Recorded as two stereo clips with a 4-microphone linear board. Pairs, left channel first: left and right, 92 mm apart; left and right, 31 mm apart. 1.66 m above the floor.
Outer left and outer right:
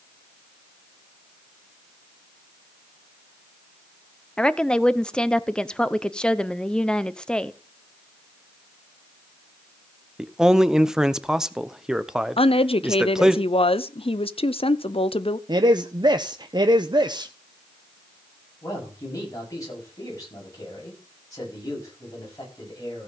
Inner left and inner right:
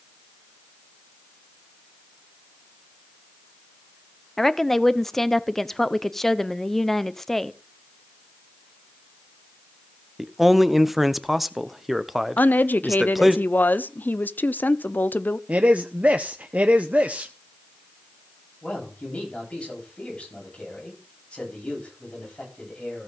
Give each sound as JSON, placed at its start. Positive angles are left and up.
{"t": 4.4, "sound": "a woman speaking", "side_deg": 10, "distance_m": 0.7}
{"t": 10.2, "sound": "a man speaking", "side_deg": -5, "distance_m": 0.8}
{"t": 12.4, "sound": "a woman speaking", "side_deg": 80, "distance_m": 0.6}
{"t": 15.5, "sound": "a man speaking", "side_deg": -50, "distance_m": 0.7}
{"t": 18.6, "sound": "a man speaking", "side_deg": 40, "distance_m": 8.0}